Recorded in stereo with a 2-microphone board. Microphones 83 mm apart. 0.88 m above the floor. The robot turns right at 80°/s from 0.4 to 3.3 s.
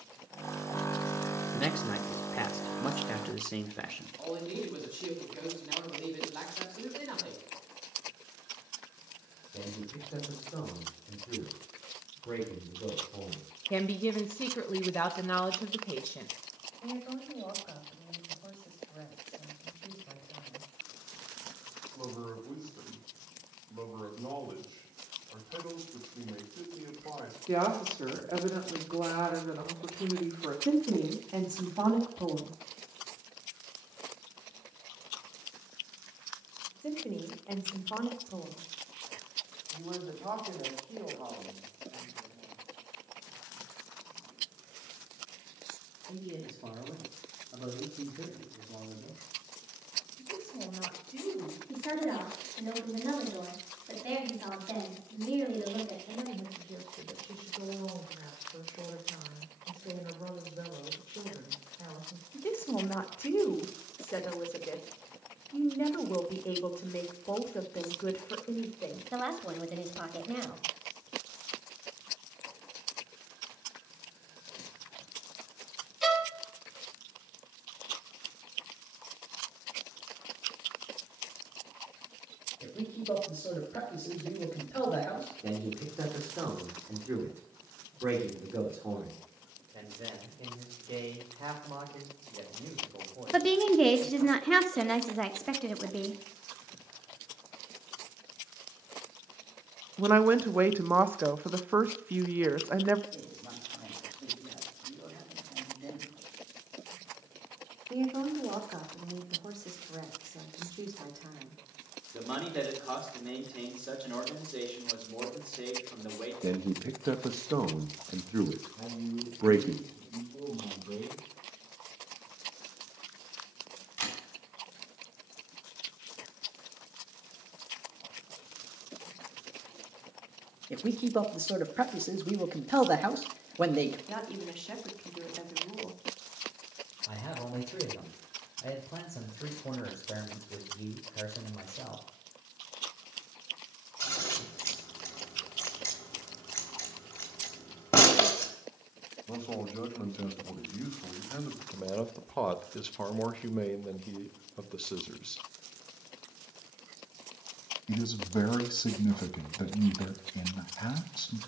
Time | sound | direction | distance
1.5 | a man speaking | 10° left (ahead or behind) | 0.6 m
4.2 | a man speaking | 15° right (ahead or behind) | 5.5 m
9.5 | a man speaking | 20° left (ahead or behind) | 2.5 m
13.7 | a woman speaking | 25° left (ahead or behind) | 0.7 m
16.8 | a woman speaking | 15° left (ahead or behind) | 4.5 m
21.9 | a man speaking | 70° right (ahead or behind) | 4.5 m
27.5 | a woman speaking | 50° right (ahead or behind) | 2 m
30.6 | a woman speaking | 55° right (ahead or behind) | 1.5 m
36.8 | a woman speaking | 20° left (ahead or behind) | 1.5 m
39.7 | a man speaking | 65° right (ahead or behind) | 3.5 m
46.1 | a man speaking | 60° right (ahead or behind) | 1.6 m
50.2 | a woman speaking | 15° right (ahead or behind) | 3 m
51.7 | a woman speaking | 20° right (ahead or behind) | 6 m
56.1 | a woman speaking | 60° right (ahead or behind) | 2.5 m
62.3 | a woman speaking | 30° left (ahead or behind) | 1.2 m
69.1 | a woman speaking | 15° right (ahead or behind) | 1.4 m
76.0 | a violin | 5° right (ahead or behind) | 0.7 m
82.6 | a man speaking | 25° left (ahead or behind) | 2.5 m
85.4 | a man speaking | 30° right (ahead or behind) | 2 m
89.7 | a man speaking | 75° right (ahead or behind) | 3 m
93.3 | a woman speaking | 5° left (ahead or behind) | 1.0 m
100.0 | a woman speaking | 25° right (ahead or behind) | 0.5 m
103.1 | a man speaking | 15° right (ahead or behind) | 5.5 m
107.9 | a woman speaking | 50° right (ahead or behind) | 1.9 m
112.1 | a man speaking | 15° right (ahead or behind) | 3 m
116.4 | a man speaking | 40° right (ahead or behind) | 0.6 m
118.8 | a man speaking | 20° right (ahead or behind) | 6 m
124.0 | a camera shutter | 25° left (ahead or behind) | 3 m
130.7 | a man speaking | 25° right (ahead or behind) | 0.9 m
134.1 | a woman speaking | 5° right (ahead or behind) | 1.7 m
137.1 | a man speaking | 35° left (ahead or behind) | 3.5 m
144.0 | scissors | 30° left (ahead or behind) | 1.6 m
149.3 | a man speaking | 30° left (ahead or behind) | 1.4 m
151.7 | a man speaking | 10° left (ahead or behind) | 0.7 m
157.9 | a man speaking | 60° left (ahead or behind) | 0.7 m